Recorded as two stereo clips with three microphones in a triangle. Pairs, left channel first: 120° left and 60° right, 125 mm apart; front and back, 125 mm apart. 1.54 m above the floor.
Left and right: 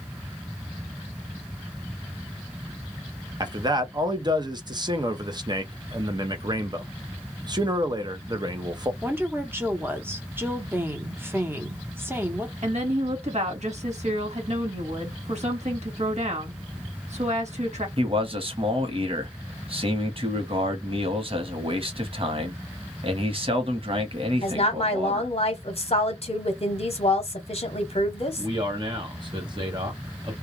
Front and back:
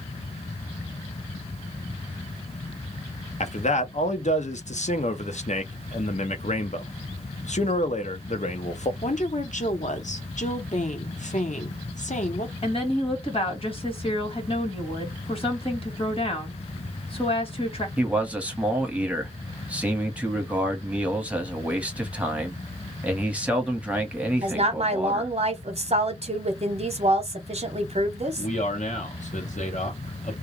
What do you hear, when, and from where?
3.4 s a man speaking: 10° right, 0.7 m
9.0 s a woman speaking: 10° left, 0.9 m
12.6 s a woman speaking: 40° right, 1.5 m
18.0 s a man speaking: 100° right, 1.1 m
24.4 s a woman speaking: 155° left, 0.8 m
28.4 s a man speaking: 10° right, 0.9 m